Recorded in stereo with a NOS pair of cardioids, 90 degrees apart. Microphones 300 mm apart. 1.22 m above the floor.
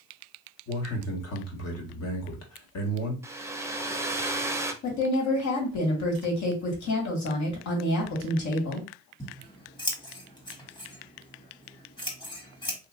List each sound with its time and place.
0.7 s a man speaking: 55° left, 1.5 m
3.2 s a hair dryer: 10° right, 0.6 m
4.8 s a woman speaking: 70° left, 1.7 m
9.2 s scissors: 15° left, 1.2 m